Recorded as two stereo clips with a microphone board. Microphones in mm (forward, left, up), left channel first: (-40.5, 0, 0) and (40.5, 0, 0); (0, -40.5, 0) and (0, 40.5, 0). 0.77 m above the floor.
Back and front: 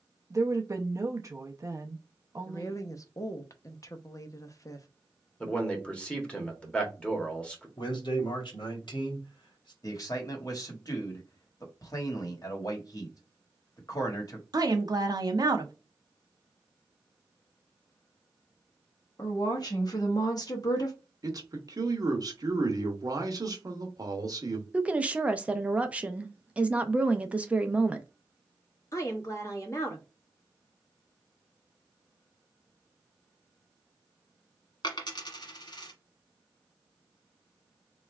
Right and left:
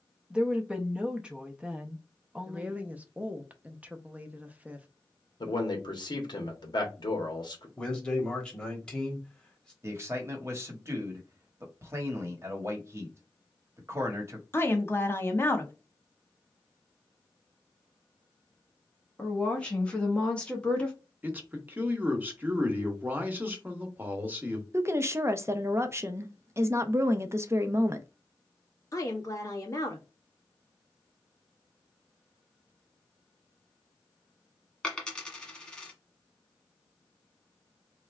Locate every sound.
0.3 s a woman speaking: 15° left, 0.6 m
2.5 s a woman speaking: 155° left, 0.7 m
5.4 s a man speaking: 105° right, 1.3 m
7.8 s a man speaking: 170° right, 1.5 m
9.8 s a man speaking: 145° left, 1.1 m
14.5 s a woman speaking: 30° right, 0.9 m
19.2 s a woman speaking: 165° right, 1.0 m
21.2 s a man speaking: 25° left, 1.0 m
24.7 s a woman speaking: 65° left, 0.5 m
28.9 s a woman speaking: 135° right, 1.4 m
34.8 s a dropped coin: 170° right, 1.2 m